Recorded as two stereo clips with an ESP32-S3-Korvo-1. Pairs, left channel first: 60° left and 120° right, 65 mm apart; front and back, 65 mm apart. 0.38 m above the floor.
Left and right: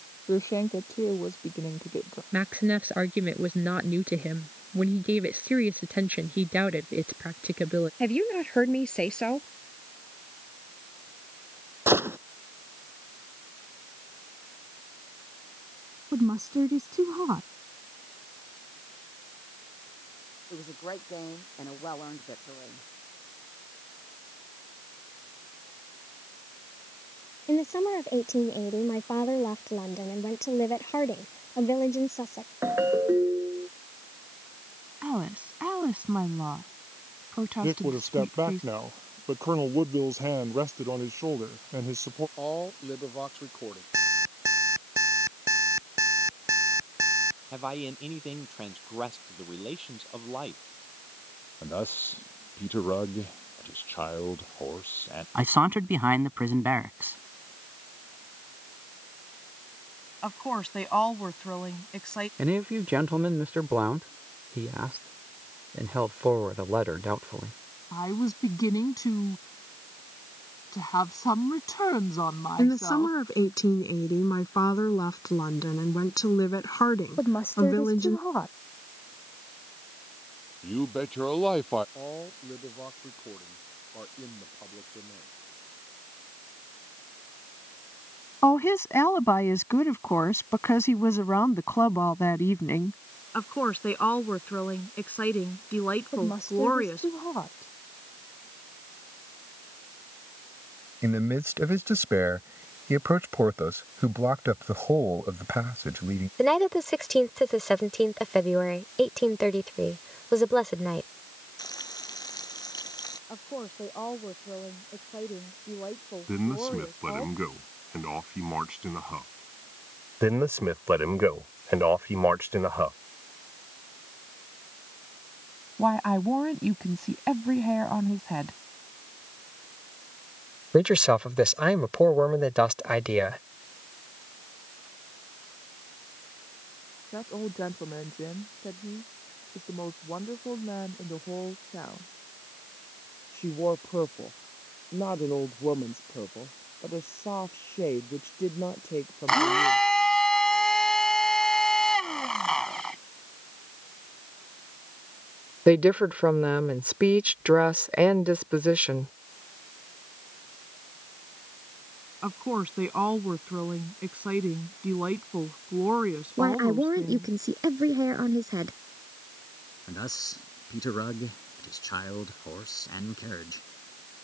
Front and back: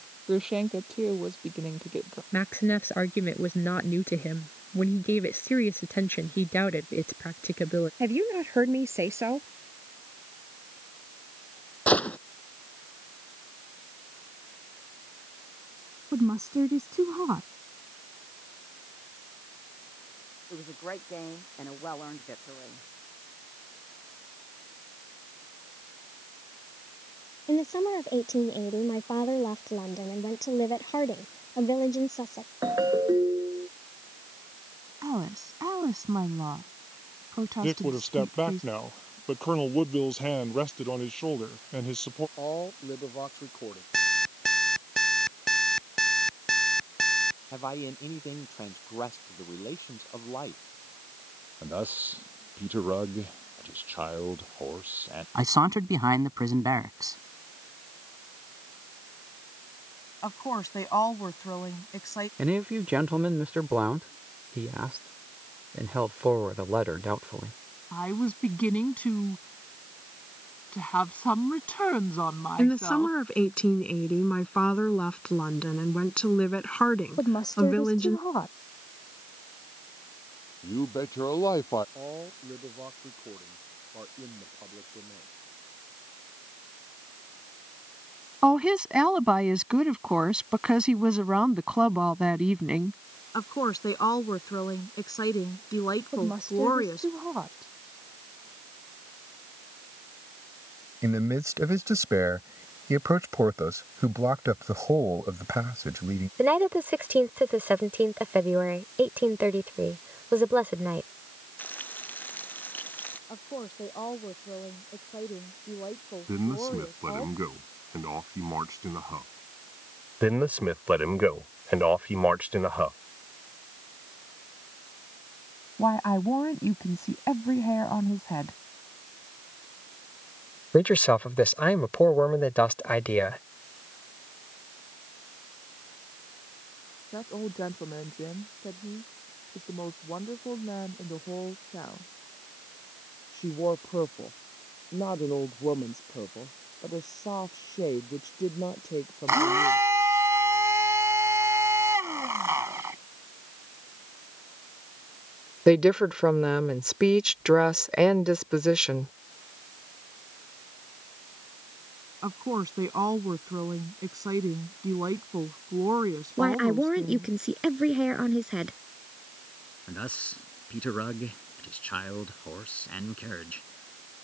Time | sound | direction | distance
0.3 | a woman speaking | 100° left | ?
2.3 | a woman speaking | 55° right | ?
8.0 | a woman speaking | 135° left | ?
11.9 | a gunshot | 70° right | ?
16.1 | a woman speaking | 145° right | ?
20.5 | a woman speaking | 55° left | ?
27.5 | a woman speaking | 20° left | ?
32.6 | a ringtone | 165° right | ?
35.0 | a woman speaking | 170° left | ?
37.6 | a man speaking | 80° right | ?
42.4 | a man speaking | 25° right | ?
43.9 | an alarm clock | 85° right | ?
47.5 | a man speaking | 35° right | ?
51.6 | a man speaking | 120° left | ?
55.4 | a man speaking | 175° right | ?
60.2 | a woman speaking | 15° right | ?
62.4 | a man speaking | 140° right | ?
67.9 | a woman speaking | 65° left | ?
72.6 | a woman speaking | 75° left | ?
77.2 | a woman speaking | 5° left | ?
80.6 | a man speaking | 25° right | ?
82.0 | a man speaking | 130° left | ?
88.4 | a woman speaking | 105° left | ?
93.3 | a woman speaking | 5° right | ?
96.1 | a woman speaking | 105° left | ?
101.0 | a man speaking | 160° right | ?
106.4 | a woman speaking | 145° left | ?
111.6 | frying | 60° left | ?
113.3 | a woman speaking | straight ahead | ?
116.3 | a man speaking | 160° left | ?
120.2 | a man speaking | 130° right | ?
125.8 | a woman speaking | 30° right | ?
130.7 | a man speaking | 55° right | ?
137.1 | a woman speaking | 15° left | ?
143.3 | a woman speaking | 10° left | ?
149.3 | a blender | 140° left | ?
155.7 | a woman speaking | 120° right | ?
162.2 | a woman speaking | 175° left | ?
166.4 | a woman speaking | 100° right | ?
169.9 | a man speaking | 70° left | ?